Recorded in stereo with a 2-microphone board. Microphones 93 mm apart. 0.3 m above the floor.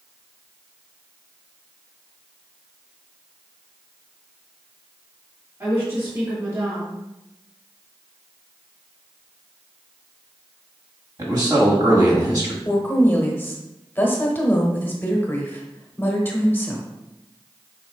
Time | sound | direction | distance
5.6 | a woman speaking | 30° right (ahead or behind) | 1.7 m
11.2 | a man speaking | 40° right (ahead or behind) | 1.7 m
12.7 | a woman speaking | 20° left (ahead or behind) | 0.9 m